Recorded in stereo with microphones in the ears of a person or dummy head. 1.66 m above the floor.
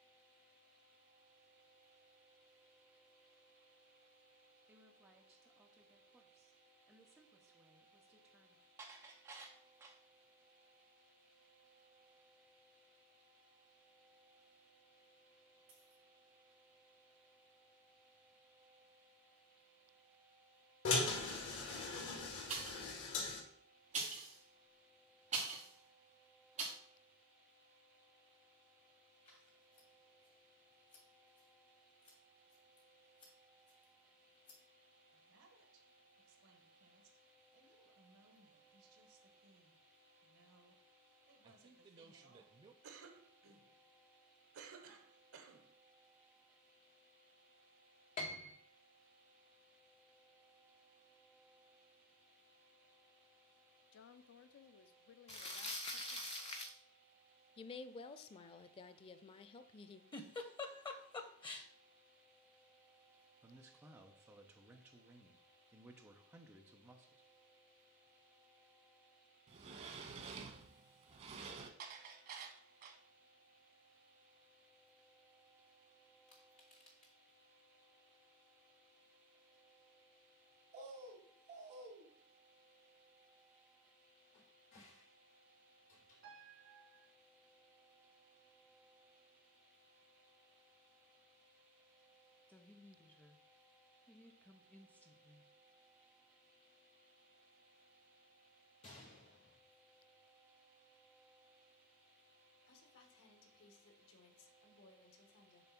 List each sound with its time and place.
4.7 s a woman speaking: 15° right (ahead or behind), 0.7 m
8.8 s dishes clattering: 20° right (ahead or behind), 0.9 m
15.7 s a dropped coin: 40° right (ahead or behind), 2.5 m
20.9 s a drill: 70° left (ahead or behind), 1.8 m
22.5 s a pop: 40° right (ahead or behind), 2 m
29.2 s scissors: 30° left (ahead or behind), 2.5 m
35.1 s a woman speaking: 80° right, 1.7 m
41.4 s a man speaking: 30° right (ahead or behind), 0.5 m
42.8 s a cough: 80° right, 1.2 m
48.2 s a piano: 25° left (ahead or behind), 0.9 m
53.9 s a woman speaking: 65° left (ahead or behind), 0.6 m
55.3 s crumpling: 30° left (ahead or behind), 0.8 m
57.6 s a woman speaking: 35° left (ahead or behind), 0.5 m
60.1 s a giggle: 20° left (ahead or behind), 0.8 m
63.4 s a man speaking: 15° right (ahead or behind), 0.8 m
69.5 s a sliding door: 40° right (ahead or behind), 1.0 m
71.8 s dishes clattering: 55° right (ahead or behind), 1.3 m
76.3 s crushing: 20° left (ahead or behind), 1.0 m
80.7 s a bird: 35° right (ahead or behind), 2.0 m
84.3 s a cupboard door: 75° left (ahead or behind), 3.5 m
86.2 s a piano: 55° right (ahead or behind), 1.7 m
92.5 s a woman speaking: 5° left (ahead or behind), 0.8 m
98.8 s a gunshot: 35° left (ahead or behind), 1.2 m
102.7 s a woman speaking: 85° left, 1.6 m